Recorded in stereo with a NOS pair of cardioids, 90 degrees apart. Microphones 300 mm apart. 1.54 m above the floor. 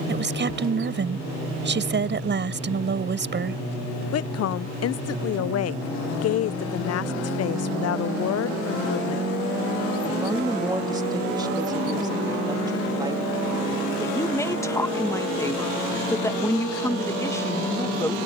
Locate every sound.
0.1 s a woman speaking: 35° right
4.1 s a woman speaking: 55° left
10.0 s a woman speaking: 15° right
14.0 s a woman speaking: 10° left